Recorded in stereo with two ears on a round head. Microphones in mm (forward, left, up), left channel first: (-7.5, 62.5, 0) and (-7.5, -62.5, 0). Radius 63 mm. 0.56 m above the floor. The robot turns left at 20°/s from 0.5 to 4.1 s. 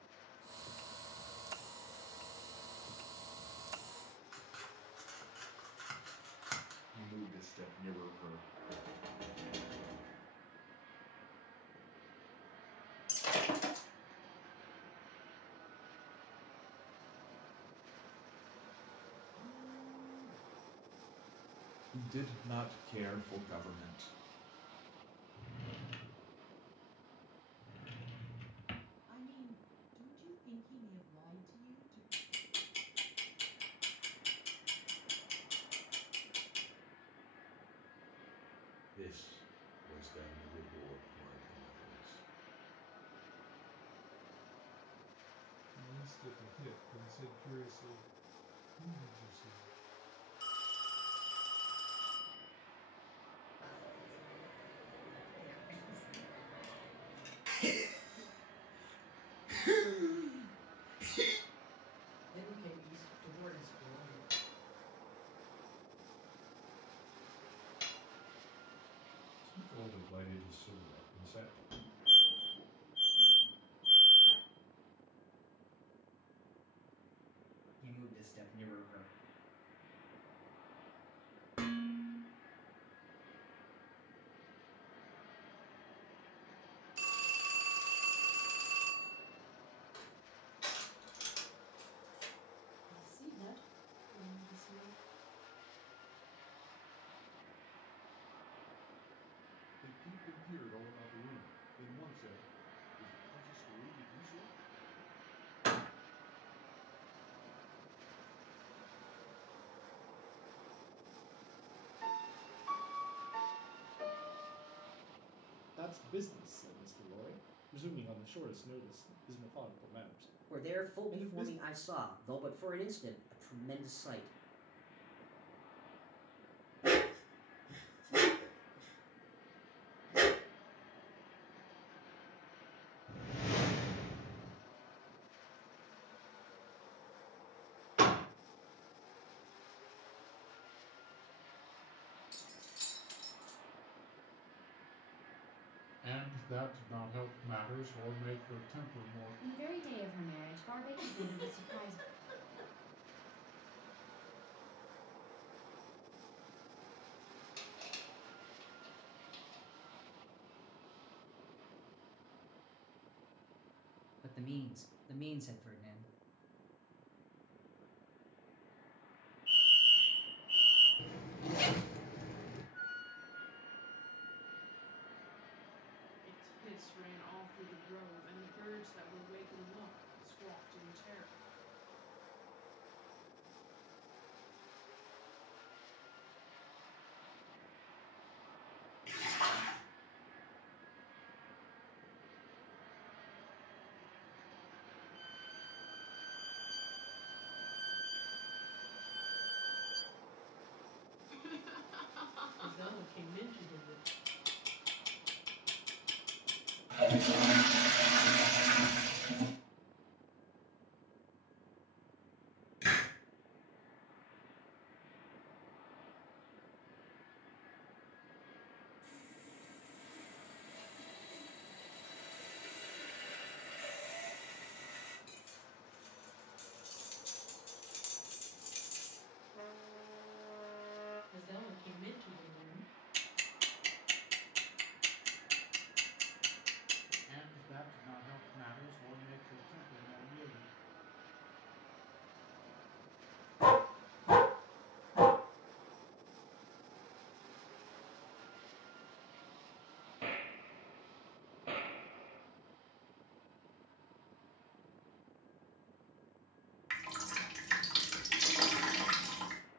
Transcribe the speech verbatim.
He moved a step nearer her. He did not care for government. I mean, don't you think he may have lied to you to... This was then the reward for my benevolence. He winced at the hit, then said curiously, "Whom did you see?" Then we came east to boarding school and it... Smith Oldwick lighted his cigarette and sat... He moved a step nearer her. I see that, Colonel with a smile. They peeped and peered all about the room. Then one said, "Is the Princess Haru with you, sir?" "That's the business," said Mister Lorry, resuming on the shortest notice his methodical manners. For there, full before me, I saw, though but for an instant, a tremendous sight. And that did not help matters or make her temper more... On the very day of her marriage, Barbaik began to surprise... But the means, the means, said Ferdinand. Its hiss ran all through the grove, and the birds that were wakening up squawked in terror. Zelda came into the room. Azella came into the room. And that did not help matters or make her temper more yielding.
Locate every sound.
4.3 s scissors: centre (ahead or behind), 0.9 m
6.9 s a man speaking: 45° right (ahead or behind), 1.0 m
8.6 s knocking: 45° right (ahead or behind), 0.8 m
13.1 s breaking glass: 55° left (ahead or behind), 1.3 m
19.3 s a phone buzzing: 10° right (ahead or behind), 0.7 m
21.9 s a man speaking: 30° right (ahead or behind), 0.8 m
25.4 s a drawer: 45° left (ahead or behind), 0.6 m
29.1 s a woman speaking: 25° right (ahead or behind), 1.9 m
32.1 s ticking: 45° left (ahead or behind), 0.8 m
39.0 s a man speaking: 15° right (ahead or behind), 1.2 m
45.8 s a man speaking: 25° right (ahead or behind), 2.0 m
50.4 s a phone ringing: 30° left (ahead or behind), 0.6 m
53.6 s a dropped coin: 20° left (ahead or behind), 0.7 m
57.5 s a gasp: 35° right (ahead or behind), 0.8 m
62.3 s a man speaking: 35° left (ahead or behind), 1.9 m
64.3 s hammering: 30° left (ahead or behind), 0.7 m
69.4 s a man speaking: 40° left (ahead or behind), 1.8 m
71.7 s a fire alarm: 20° right (ahead or behind), 2 m
77.8 s a man speaking: 15° left (ahead or behind), 1.4 m
81.6 s dishes clattering: 15° right (ahead or behind), 1.4 m
87.0 s a phone ringing: 60° right (ahead or behind), 0.8 m
89.9 s crushing: 30° left (ahead or behind), 1.0 m
92.9 s a woman speaking: 40° left (ahead or behind), 1.0 m
99.8 s a man speaking: 35° left (ahead or behind), 0.8 m
105.6 s a door slam: 50° right (ahead or behind), 0.6 m
112.0 s a piano: centre (ahead or behind), 0.9 m
115.8 s a man speaking: 30° right (ahead or behind), 0.7 m
120.5 s a man speaking: 20° right (ahead or behind), 0.8 m
126.8 s a dog barking: 20° right (ahead or behind), 1.1 m
133.1 s a whoosh: 60° left (ahead or behind), 0.6 m
138.0 s a door slam: 55° right (ahead or behind), 0.8 m
142.3 s keys jangling: 30° left (ahead or behind), 1.5 m
146.0 s a man speaking: 35° right (ahead or behind), 1.3 m
149.4 s a woman speaking: 20° left (ahead or behind), 0.9 m
151.0 s a giggle: 30° left (ahead or behind), 2 m
157.6 s crushing: 30° left (ahead or behind), 2.0 m
164.2 s a man speaking: centre (ahead or behind), 0.7 m
169.5 s a fire alarm: 20° left (ahead or behind), 2.5 m
171.0 s a zipper: 65° left (ahead or behind), 0.5 m
172.7 s a flute: 5° right (ahead or behind), 1.0 m
176.3 s a woman speaking: 5° right (ahead or behind), 0.7 m
189.1 s a splash: 55° left (ahead or behind), 1.1 m
195.2 s a violin: 55° right (ahead or behind), 1.1 m
201.3 s laughter: 5° left (ahead or behind), 1.1 m
202.6 s a woman speaking: 55° left (ahead or behind), 1.4 m
204.1 s ticking: 30° left (ahead or behind), 0.8 m
206.9 s a toilet flushing: 55° right (ahead or behind), 0.6 m
212.8 s a hiss: 80° left, 1.0 m
219.0 s sawing: 45° left (ahead or behind), 1.6 m
225.3 s cutlery clinking: 40° left (ahead or behind), 0.7 m
229.5 s a trumpet: 45° left (ahead or behind), 0.7 m
231.3 s a woman speaking: 40° left (ahead or behind), 1.8 m
233.1 s ticking: 45° right (ahead or behind), 0.6 m
237.3 s a man speaking: 10° right (ahead or behind), 1.1 m
243.6 s a dog barking: 35° left (ahead or behind), 2.0 m
250.2 s a gunshot: 45° right (ahead or behind), 0.7 m
256.9 s dripping: centre (ahead or behind), 1.6 m